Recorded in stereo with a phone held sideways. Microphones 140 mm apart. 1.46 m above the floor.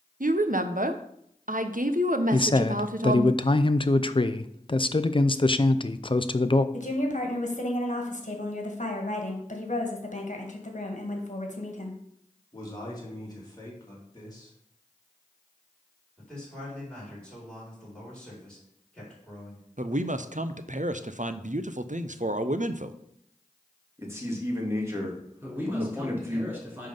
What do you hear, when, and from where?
0.2 s a woman speaking: 80° right, 0.7 m
2.3 s a man speaking: 40° left (ahead or behind), 0.5 m
6.7 s a woman speaking: 60° left (ahead or behind), 1.8 m
12.5 s a man speaking: 30° left (ahead or behind), 2.5 m
16.2 s a man speaking: 5° left (ahead or behind), 4.5 m
19.8 s a man speaking: 65° right (ahead or behind), 0.6 m
24.0 s a man speaking: 20° right (ahead or behind), 2.5 m
25.4 s a man speaking: 15° right (ahead or behind), 4 m